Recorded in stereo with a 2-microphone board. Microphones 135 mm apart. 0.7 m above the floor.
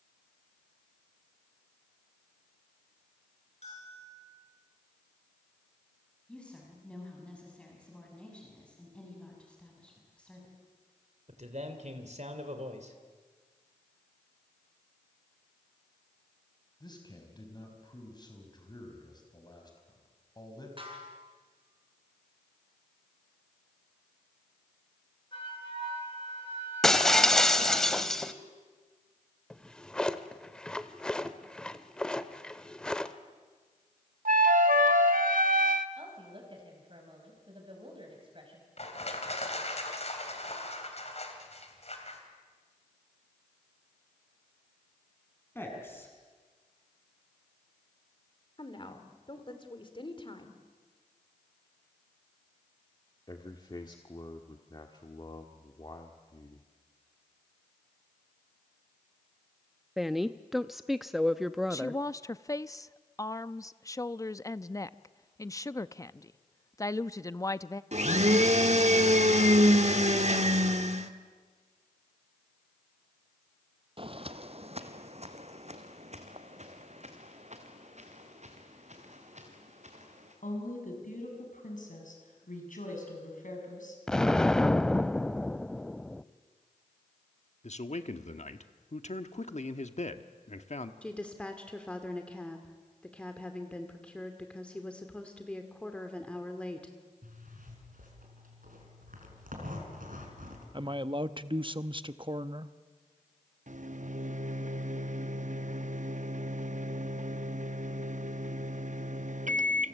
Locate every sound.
3.6 s a bell: 55° left (ahead or behind), 9.5 m
6.3 s a woman speaking: 10° left (ahead or behind), 6.5 m
11.3 s a man speaking: 55° right (ahead or behind), 3 m
16.8 s a man speaking: 30° left (ahead or behind), 5 m
20.8 s a snare drum: 40° right (ahead or behind), 6 m
25.3 s a flute: 40° left (ahead or behind), 7 m
26.8 s breaking glass: 5° left (ahead or behind), 1.3 m
29.5 s a drawer: 5° left (ahead or behind), 1.0 m
34.2 s a flute: 90° right, 1.2 m
36.0 s a woman speaking: 40° right (ahead or behind), 4.5 m
38.8 s crushing: 50° left (ahead or behind), 3.5 m
45.5 s a man speaking: 15° left (ahead or behind), 6 m
48.6 s a woman speaking: 40° left (ahead or behind), 2.5 m
53.3 s a man speaking: 35° left (ahead or behind), 1.4 m
60.0 s a woman speaking: centre (ahead or behind), 0.5 m
61.7 s a woman speaking: 25° left (ahead or behind), 0.5 m
67.9 s a blender: 55° right (ahead or behind), 1.3 m
74.0 s footsteps: 40° right (ahead or behind), 1.1 m; by 80.3 s 60° right (ahead or behind), 5.5 m
80.4 s a woman speaking: 75° left (ahead or behind), 6.5 m
84.1 s an explosion: 5° left (ahead or behind), 0.5 m
87.6 s a man speaking: 55° left (ahead or behind), 1.3 m
91.0 s a woman speaking: 10° left (ahead or behind), 1.9 m
97.2 s a zipper: 85° right, 5 m
100.7 s a man speaking: 40° right (ahead or behind), 0.8 m
103.7 s a microwave: 65° right (ahead or behind), 0.6 m